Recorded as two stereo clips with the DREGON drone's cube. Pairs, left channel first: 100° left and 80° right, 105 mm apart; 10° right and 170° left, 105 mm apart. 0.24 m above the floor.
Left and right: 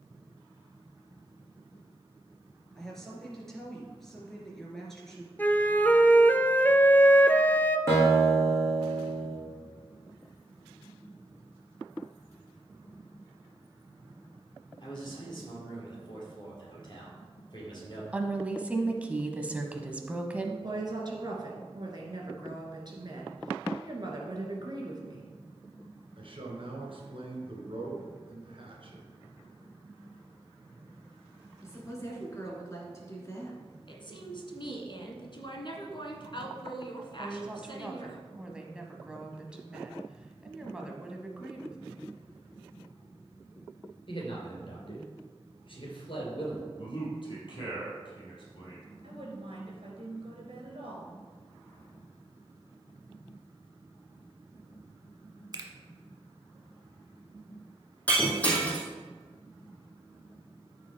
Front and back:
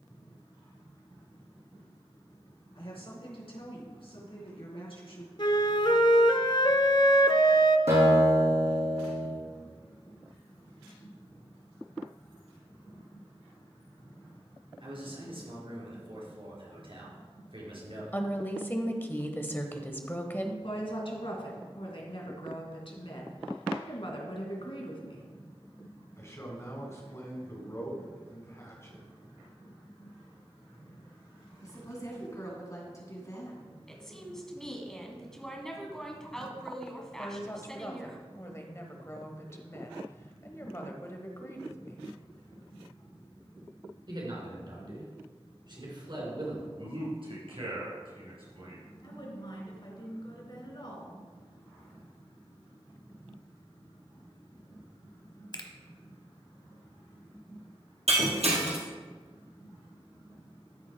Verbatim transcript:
I have something to tell you, something that your master should... I was assigned a small room on the fourth floor of the hotel, for you must know... On releasing the key, the circuit is broken. Boys ought to rough it, or they never grow up into men. Your mother would have agreed with me. I shall now explain the rope and the hatchet. I suppose every girl would like to do that. It seems to me, Anne, that you are never going to outgrow your fashion of setting your... Or they never grow up into men, and your mother would have agreed with me. He had not been adopted. She had fled willingly. Well, Luke, take care, Tina explained. I wouldn't mind if I didn't go to bed at all.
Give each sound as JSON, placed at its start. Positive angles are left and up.
{"t": 2.8, "sound": "a woman speaking", "azimuth_deg": 15, "distance_m": 3.0}
{"t": 5.4, "sound": "a flute", "azimuth_deg": 25, "distance_m": 0.6}
{"t": 7.9, "sound": "a guitar", "azimuth_deg": 165, "distance_m": 4.0}
{"t": 14.8, "sound": "a man speaking", "azimuth_deg": 145, "distance_m": 4.0}
{"t": 18.1, "sound": "a woman speaking", "azimuth_deg": -35, "distance_m": 0.9}
{"t": 20.6, "sound": "a woman speaking", "azimuth_deg": -35, "distance_m": 2.5}
{"t": 26.2, "sound": "a man speaking", "azimuth_deg": -70, "distance_m": 2.5}
{"t": 31.6, "sound": "a woman speaking", "azimuth_deg": 40, "distance_m": 3.0}
{"t": 33.9, "sound": "a woman speaking", "azimuth_deg": 75, "distance_m": 1.7}
{"t": 37.2, "sound": "a woman speaking", "azimuth_deg": -10, "distance_m": 1.1}
{"t": 44.1, "sound": "a man speaking", "azimuth_deg": 130, "distance_m": 3.5}
{"t": 46.8, "sound": "a man speaking", "azimuth_deg": 140, "distance_m": 4.5}
{"t": 49.0, "sound": "a woman speaking", "azimuth_deg": -55, "distance_m": 3.0}
{"t": 55.5, "sound": "a finger snap", "azimuth_deg": -45, "distance_m": 1.2}
{"t": 58.1, "sound": "breaking glass", "azimuth_deg": 175, "distance_m": 3.0}